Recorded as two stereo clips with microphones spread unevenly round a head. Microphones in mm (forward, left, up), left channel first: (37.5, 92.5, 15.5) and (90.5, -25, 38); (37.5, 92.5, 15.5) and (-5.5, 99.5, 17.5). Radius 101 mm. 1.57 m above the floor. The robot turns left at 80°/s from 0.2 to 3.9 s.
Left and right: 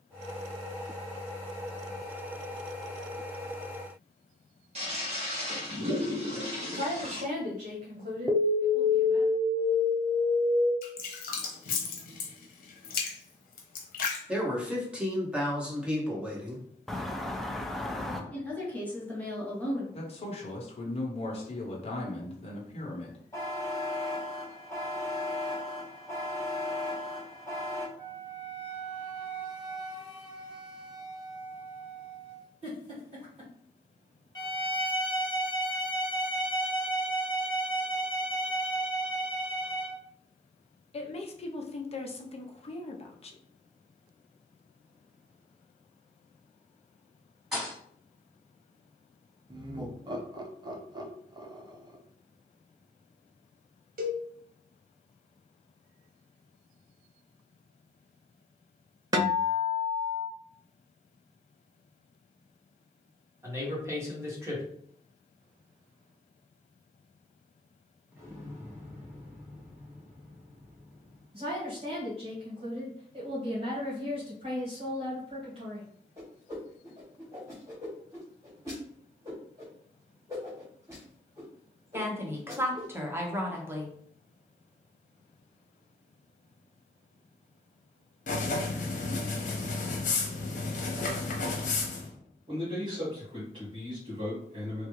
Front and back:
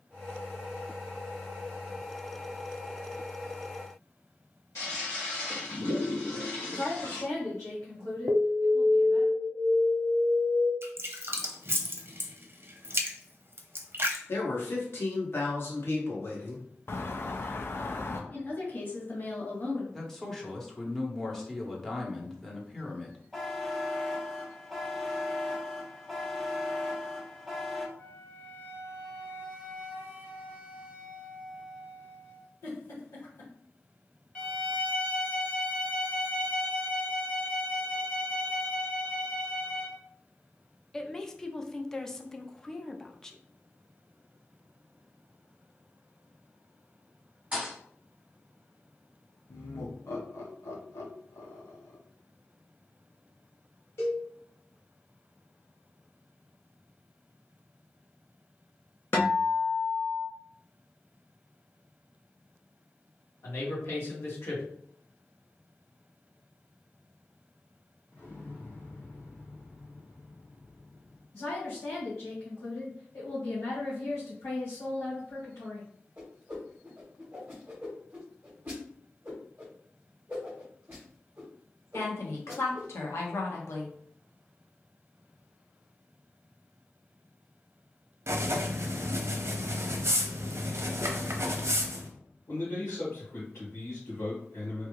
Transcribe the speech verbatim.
As I understand it, Jake concluded, it will be a matter. There were fifteen thousand people waiting. In other cases, the male alone. That socialist would no more steal a diamond than a pyramid. It makes people think there's something queer about you. A neighbor pays him this tribute. As I understand it, Jake concluded, it will be a matter of years to pray his soul out of purgatory. Anthony clapped her ironically. On the day subsequent to these devout animate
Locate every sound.
4.8 s a toilet flushing: 35° right, 1.4 m
6.7 s a woman speaking: 40° right, 0.9 m
8.3 s an alarm: 175° left, 0.7 m
10.8 s dripping: 135° left, 0.7 m
14.3 s a man speaking: 15° left, 1.6 m
16.9 s a bird: 20° left, 0.5 m
18.3 s a woman speaking: 35° left, 1.2 m
19.9 s a man speaking: 75° left, 1.2 m
23.3 s a buzzer: 60° left, 1.1 m
28.0 s a flute: 25° right, 2.0 m
32.6 s a giggle: 20° right, 1.9 m
34.4 s a violin: 55° left, 1.4 m
40.9 s a woman speaking: 70° left, 0.8 m
47.5 s a thud: 140° right, 1.1 m
49.5 s laughter: 10° right, 0.9 m
54.0 s a cowbell: 60° right, 0.7 m
59.1 s a guitar: 20° right, 1.2 m
63.4 s a man speaking: 5° left, 1.7 m
68.1 s an explosion: straight ahead, 1.7 m
71.3 s a woman speaking: 25° right, 1.4 m
76.2 s a whoosh: 130° right, 0.7 m
81.9 s a woman speaking: 5° left, 1.1 m
88.3 s writing: 150° left, 0.6 m
92.5 s a man speaking: 15° right, 1.6 m